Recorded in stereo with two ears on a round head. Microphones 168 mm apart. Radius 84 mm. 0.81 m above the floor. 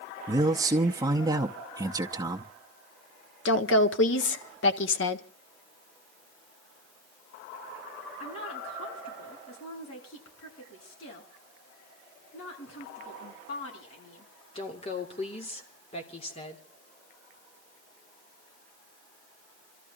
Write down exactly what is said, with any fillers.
We'll soon find out, answered Tom. Don't go, please, Becky said. I'm not uncomfortable as long as I keep perfectly still. Not uncomfortable in body, I mean. Don't go, please, Becky said.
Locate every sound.
0.3 s a man speaking: 20° right (ahead or behind), 0.8 m
3.5 s a woman speaking: 75° left (ahead or behind), 1.6 m
8.2 s a woman speaking: 85° left, 8 m
14.6 s a woman speaking: 30° left (ahead or behind), 3 m